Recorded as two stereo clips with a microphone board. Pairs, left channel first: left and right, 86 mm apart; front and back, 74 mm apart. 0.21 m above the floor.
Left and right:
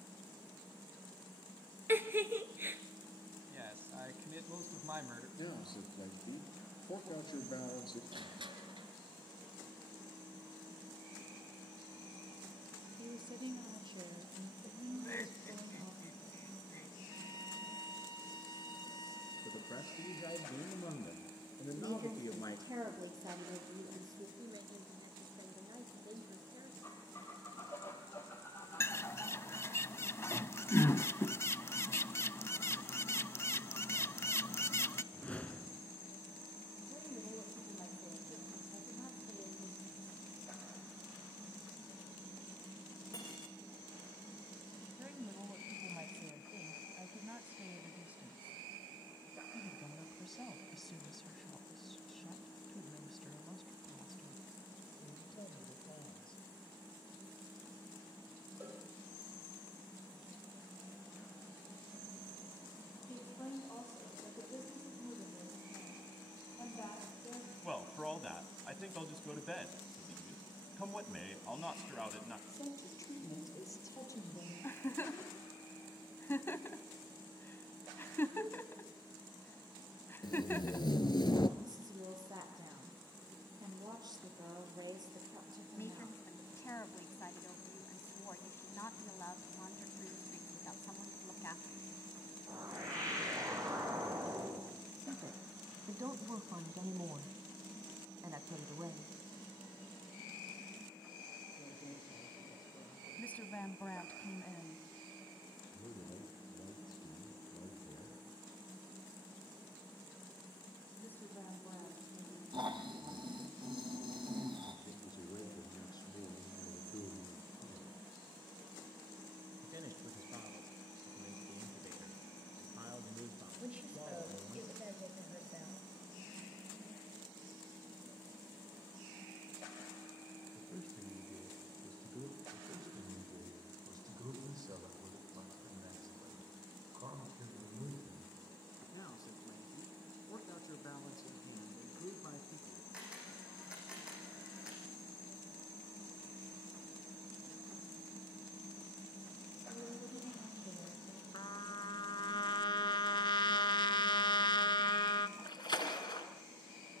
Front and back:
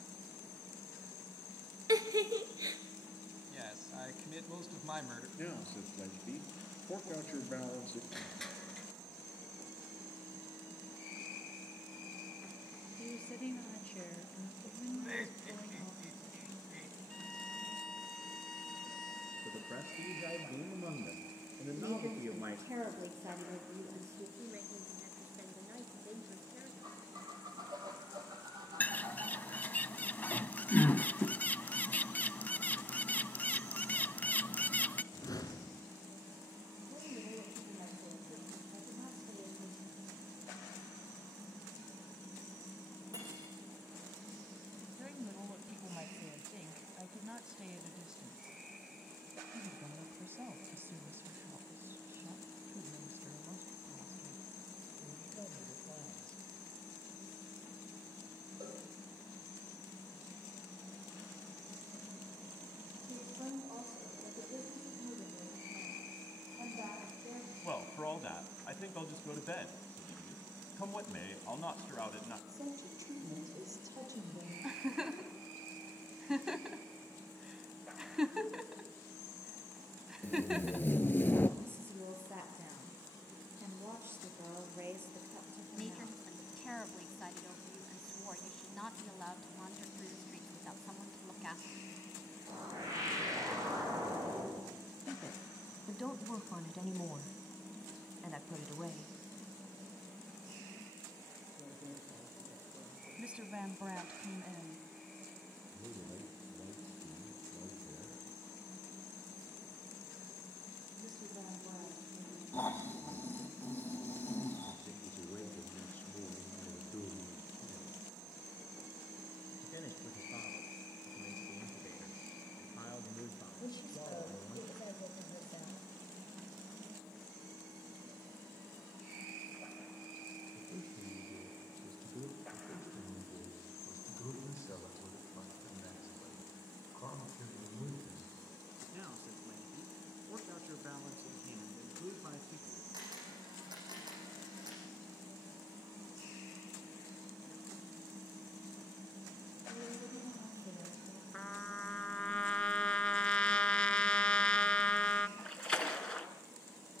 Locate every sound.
1.9 s a giggle: 155° right, 1.3 m
3.5 s a man speaking: 110° right, 1.5 m
5.4 s a man speaking: 70° left, 3.5 m
8.1 s crushing: 85° right, 3.5 m
13.0 s a woman speaking: 70° right, 3.5 m
14.9 s laughter: 105° left, 1.2 m
17.1 s a violin: 80° left, 1.9 m
19.4 s a man speaking: 130° left, 3 m
21.8 s a woman speaking: 135° right, 4 m
24.4 s a woman speaking: 120° right, 3 m
26.8 s a squeak: 155° left, 5 m
28.8 s a bird: 50° left, 0.5 m
35.1 s a whoosh: 20° left, 1.9 m
36.9 s a woman speaking: 160° left, 7.5 m
43.1 s cutlery clinking: 140° left, 8.5 m
45.0 s a woman speaking: 115° right, 1.0 m
49.5 s a woman speaking: 175° left, 1.5 m
55.0 s a woman speaking: 80° left, 5 m
58.6 s a cowbell: 160° right, 6.5 m
63.1 s a woman speaking: 160° left, 8.5 m
67.6 s a man speaking: 5° right, 1.4 m
72.5 s a woman speaking: 145° left, 5.5 m
74.6 s a giggle: 105° left, 1.5 m
80.2 s tape being pulled: 60° left, 1.5 m
81.6 s a woman speaking: 125° right, 4.5 m
85.7 s a woman speaking: 80° left, 1.3 m
92.5 s a whoosh: 140° right, 7.5 m
95.1 s a woman speaking: 90° right, 1.3 m
101.6 s a woman speaking: 130° left, 7 m
103.2 s a woman speaking: 135° left, 1.0 m
105.7 s a man speaking: 130° left, 5.5 m
111.0 s a woman speaking: 155° left, 8.5 m
112.5 s snoring: 65° right, 5 m
114.8 s a man speaking: 60° left, 3.5 m
119.6 s a man speaking: 45° right, 3 m
123.6 s a woman speaking: 15° right, 3.5 m
130.6 s a man speaking: 165° left, 4 m
132.5 s a man speaking: 55° right, 9 m
138.9 s a man speaking: 125° left, 2 m
142.9 s a camera shutter: 170° right, 10 m
149.7 s a woman speaking: 130° left, 8 m
151.3 s a trumpet: 75° left, 1.0 m
155.4 s a splash: 75° left, 3 m